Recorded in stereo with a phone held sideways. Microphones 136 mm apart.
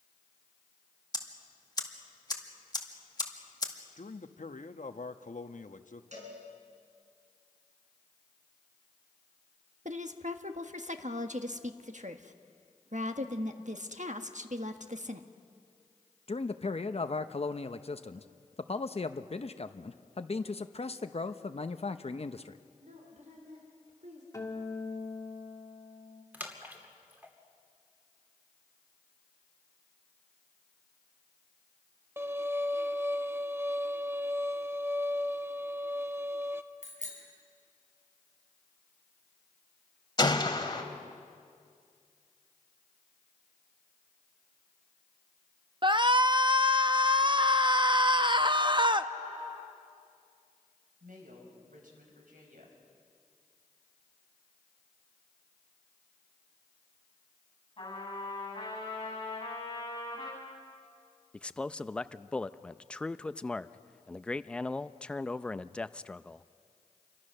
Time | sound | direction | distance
1.1 | ticking | 30° left (ahead or behind) | 1.9 m
4.0 | a man speaking | 70° left (ahead or behind) | 1.0 m
6.1 | a cowbell | 60° right (ahead or behind) | 6.5 m
9.8 | a woman speaking | 60° right (ahead or behind) | 1.4 m
16.3 | a man speaking | 45° left (ahead or behind) | 0.7 m
22.8 | a woman speaking | 60° right (ahead or behind) | 3.5 m
24.3 | a guitar | 25° left (ahead or behind) | 2.5 m
26.3 | a splash | 15° right (ahead or behind) | 2.5 m
32.2 | a violin | 15° right (ahead or behind) | 0.9 m
36.8 | a bicycle bell | 70° right (ahead or behind) | 5 m
40.2 | a gunshot | 30° left (ahead or behind) | 1.4 m
45.8 | a shout | 35° right (ahead or behind) | 0.8 m
51.0 | a woman speaking | 80° right | 6.5 m
57.8 | a trumpet | 40° left (ahead or behind) | 9 m
61.3 | a man speaking | 5° left (ahead or behind) | 0.5 m